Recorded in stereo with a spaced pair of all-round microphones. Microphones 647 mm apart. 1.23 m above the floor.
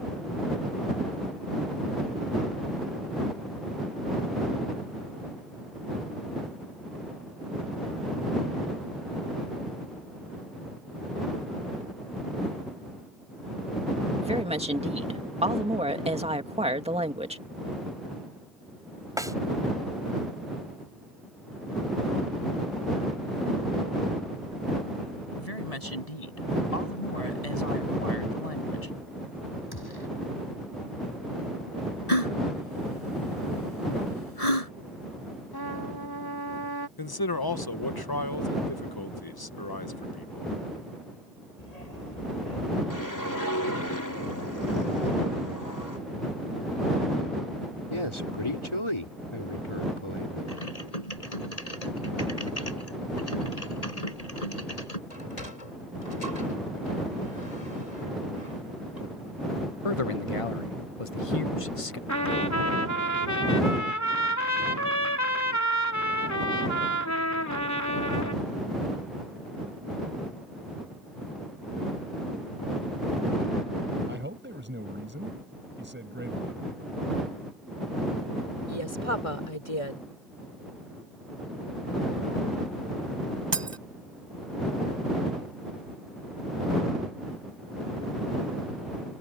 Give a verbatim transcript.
Very much indeed, all the more as I acquired the language. Very much indeed, all the more as I acquired the language. Consider also what trials and difficulties arise for people. Yes, pretty chilly, I returned politely. Further in the gallery was the huge sky. No reason, he said gravely. Yes, Papa, I did.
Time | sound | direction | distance
14.2 | a woman speaking | 10° right (ahead or behind) | ?
19.2 | a snare drum | 5° right (ahead or behind) | ?
25.4 | a woman speaking | 65° left (ahead or behind) | ?
29.7 | a gunshot | 35° left (ahead or behind) | ?
32.1 | a gasp | 65° left (ahead or behind) | ?
35.5 | a trumpet | 35° left (ahead or behind) | ?
37.0 | a man speaking | 35° left (ahead or behind) | ?
41.6 | a dog barking | 75° left (ahead or behind) | ?
42.9 | a whoosh | 30° left (ahead or behind) | ?
47.9 | a man speaking | 45° left (ahead or behind) | ?
50.5 | typing on a keyboard | 70° left (ahead or behind) | ?
55.1 | a sliding door | 80° left | ?
59.9 | a man speaking | 55° left (ahead or behind) | ?
62.1 | a trumpet | 25° left (ahead or behind) | ?
74.1 | a man speaking | 15° right (ahead or behind) | ?
78.7 | a woman speaking | 55° left (ahead or behind) | ?
83.5 | breaking glass | 30° right (ahead or behind) | ?